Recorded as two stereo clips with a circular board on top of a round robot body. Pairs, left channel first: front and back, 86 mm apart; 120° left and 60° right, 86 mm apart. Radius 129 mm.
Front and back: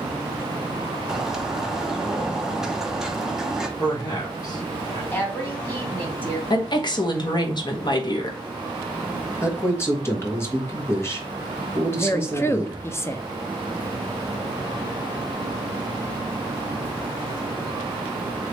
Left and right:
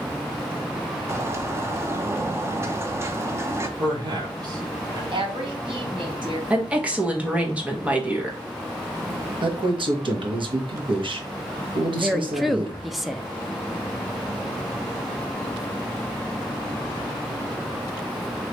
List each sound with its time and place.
1.1 s a bird: 100° right, 1.0 m
3.8 s a man speaking: 35° right, 1.4 m
5.1 s a woman speaking: 65° right, 2.5 m
6.5 s a woman speaking: 15° left, 1.1 m
9.4 s a man speaking: 60° right, 1.5 m
11.9 s a woman speaking: 30° left, 0.7 m